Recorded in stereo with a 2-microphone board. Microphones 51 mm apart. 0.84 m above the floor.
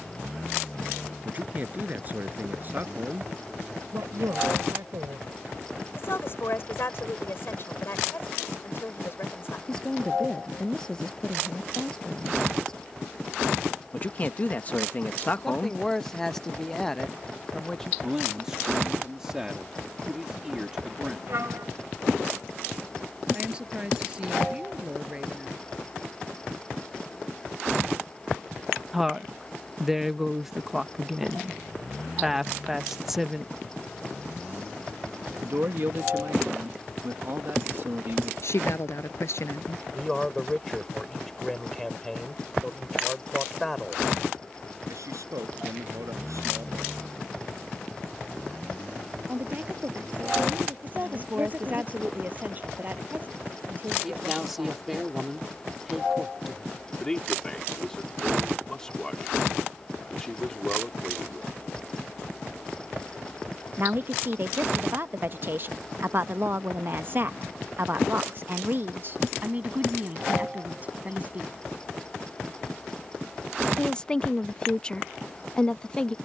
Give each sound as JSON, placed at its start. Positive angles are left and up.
{"t": 1.2, "sound": "a man speaking", "side_deg": -35}
{"t": 3.9, "sound": "a woman speaking", "side_deg": -75}
{"t": 6.0, "sound": "a woman speaking", "side_deg": 50}
{"t": 9.7, "sound": "a woman speaking", "side_deg": 15}
{"t": 13.9, "sound": "a man speaking", "side_deg": 30}
{"t": 15.4, "sound": "a man speaking", "side_deg": 10}
{"t": 18.0, "sound": "a man speaking", "side_deg": -15}
{"t": 21.3, "sound": "a trumpet", "side_deg": -60}
{"t": 23.3, "sound": "a woman speaking", "side_deg": -20}
{"t": 28.9, "sound": "a woman speaking", "side_deg": -5}
{"t": 35.4, "sound": "a man speaking", "side_deg": -50}
{"t": 38.4, "sound": "a woman speaking", "side_deg": 60}
{"t": 39.9, "sound": "a man speaking", "side_deg": 5}
{"t": 44.9, "sound": "a man speaking", "side_deg": -85}
{"t": 49.3, "sound": "a woman speaking", "side_deg": -35}
{"t": 50.8, "sound": "a woman speaking", "side_deg": -35}
{"t": 54.0, "sound": "a man speaking", "side_deg": 0}
{"t": 57.0, "sound": "a man speaking", "side_deg": 15}
{"t": 63.8, "sound": "a woman speaking", "side_deg": -45}
{"t": 69.4, "sound": "a woman speaking", "side_deg": -30}
{"t": 73.8, "sound": "a woman speaking", "side_deg": 20}